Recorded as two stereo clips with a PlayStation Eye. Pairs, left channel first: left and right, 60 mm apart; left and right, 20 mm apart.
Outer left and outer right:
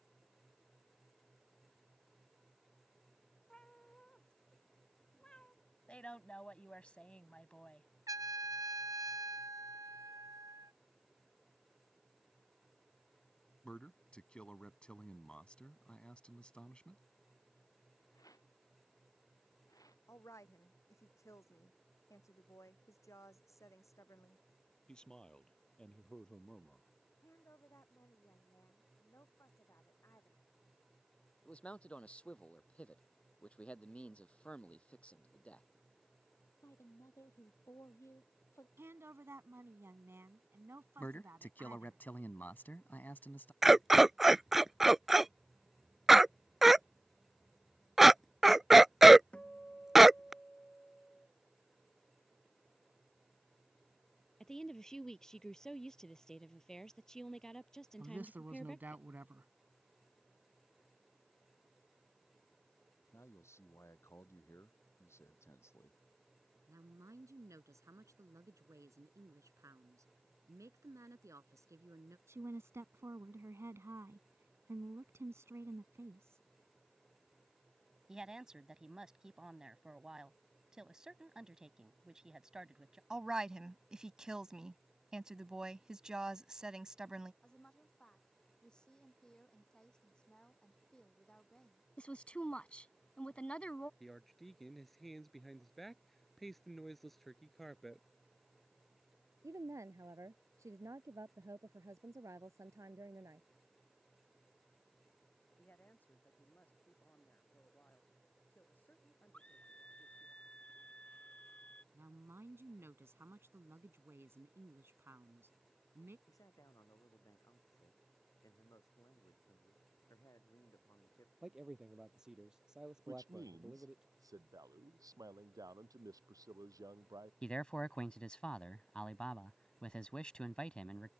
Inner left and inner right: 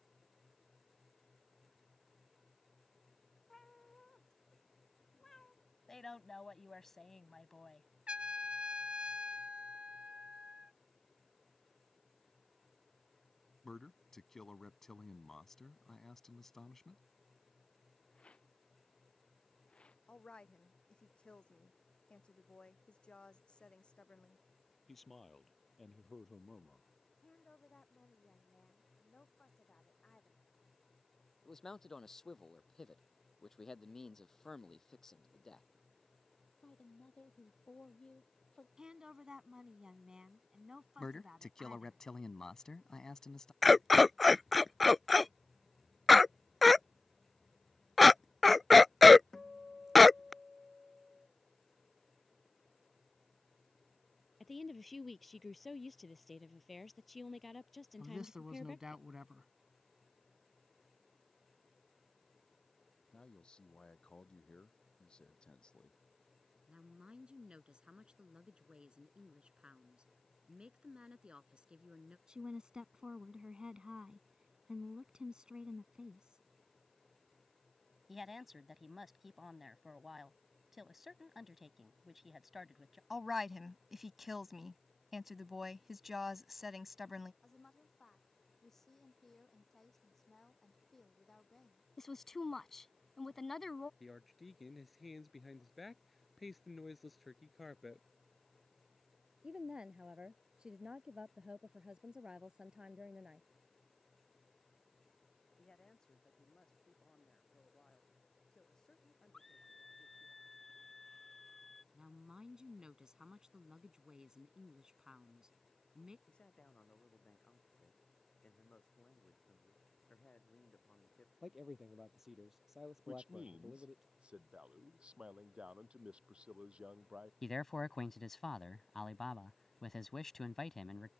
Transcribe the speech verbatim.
They don't know what you are saying, my boy. Murder? To kill a reptilian monster? I asked in astonishment. I'll ride him, if he kills me, answered the boy, his jaws setting stubbornly. He smiled, and he heard her murmur. Hand over that money, young man. No fuss about it, either. It was mounted on a swivel or pivot, which we had the means of firmly fixing to the deck. By the mother who bore you. Hand over that money, young man, and no fuss Murder? About to it, kill either. A reptilian monster? I asked in astonishment. At the end of a few weeks, she grew so used to this state of affairs that she only got up just in time to prepare breakfast. Of this there was no doubt whatever. Now you'll see why I called you here, he said tensely. Now mind you notice how much the luggage weighs in English pounds. Make the man at the office give you a note. She went a step forward, her head high, and looked him straight in the face. He had answered that he must keep on there for a while, till a certain undertaking, which he had started with John. I'll ride him, if he kills me, answered the boy, his jaws setting stubbornly. As a matter of fact, we see and hear and taste and smell and feel with our brains. This was too much, and with another roll... The Archdeacon, his hands behind his back, paced the noiseless turkey carpet. Even then, however, she did not give up the hope of her husband's arrival sometime during the night. He had answered that he must keep on there for a while, till a certain undertaking. Now mind you notice how much the luggage weighs in English pounds. Make She sat down on the little bank opposite, in her most languid tone, her head leaned upon the tip. Like everything about the Cedars, Silas Blackburn delivered it, said Baloo, smiling down into Miss Priscilla's young bright. He therefore acquainted his father, Ali Baba, with his wish to invite him and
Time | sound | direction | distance
3.5 | a cat meowing | 15° left (ahead or behind) | ?
5.9 | a woman speaking | 20° left (ahead or behind) | ?
8.1 | a trumpet | 70° right (ahead or behind) | ?
13.6 | a man speaking | 15° left (ahead or behind) | ?
18.1 | a rattle | 75° left (ahead or behind) | ?
20.1 | a woman speaking | 55° left (ahead or behind) | ?
24.9 | a man speaking | 10° left (ahead or behind) | ?
27.2 | a woman speaking | 45° left (ahead or behind) | ?
31.4 | a man speaking | 20° left (ahead or behind) | ?
36.6 | a woman speaking | 55° left (ahead or behind) | ?
38.8 | a woman speaking | 45° right (ahead or behind) | ?
41.0 | a man speaking | 30° left (ahead or behind) | ?
43.6 | a dog barking | 5° right (ahead or behind) | ?
49.3 | a guitar | 20° left (ahead or behind) | ?
54.4 | a woman speaking | 10° left (ahead or behind) | ?
58.0 | a man speaking | 30° right (ahead or behind) | ?
63.1 | a man speaking | 50° left (ahead or behind) | ?
66.7 | a woman speaking | 60° right (ahead or behind) | ?
72.3 | a woman speaking | 50° right (ahead or behind) | ?
78.1 | a woman speaking | 10° right (ahead or behind) | ?
83.1 | a woman speaking | 10° right (ahead or behind) | ?
87.4 | a woman speaking | 15° left (ahead or behind) | ?
92.0 | a woman speaking | 20° left (ahead or behind) | ?
94.0 | a man speaking | centre (ahead or behind) | ?
99.4 | a woman speaking | 55° right (ahead or behind) | ?
105.6 | a woman speaking | 30° left (ahead or behind) | ?
109.3 | a scream | 20° left (ahead or behind) | ?
111.9 | a woman speaking | 40° right (ahead or behind) | ?
116.3 | a man speaking | 65° left (ahead or behind) | ?
121.4 | a man speaking | 10° right (ahead or behind) | ?
123.1 | a man speaking | 75° right (ahead or behind) | ?
127.4 | a man speaking | 15° left (ahead or behind) | ?